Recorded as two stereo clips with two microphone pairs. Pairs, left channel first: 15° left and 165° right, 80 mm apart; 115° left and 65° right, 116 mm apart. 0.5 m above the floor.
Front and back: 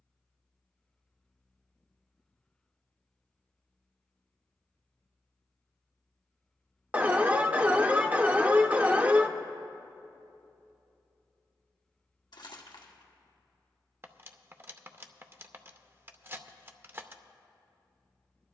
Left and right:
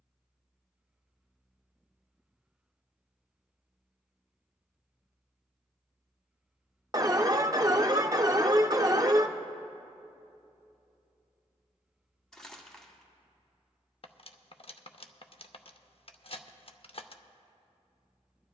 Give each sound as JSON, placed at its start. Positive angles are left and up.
{"t": 6.9, "sound": "an alarm", "azimuth_deg": -100, "distance_m": 0.5}
{"t": 12.3, "sound": "crumpling", "azimuth_deg": 30, "distance_m": 1.7}
{"t": 14.0, "sound": "cutlery clinking", "azimuth_deg": 135, "distance_m": 0.6}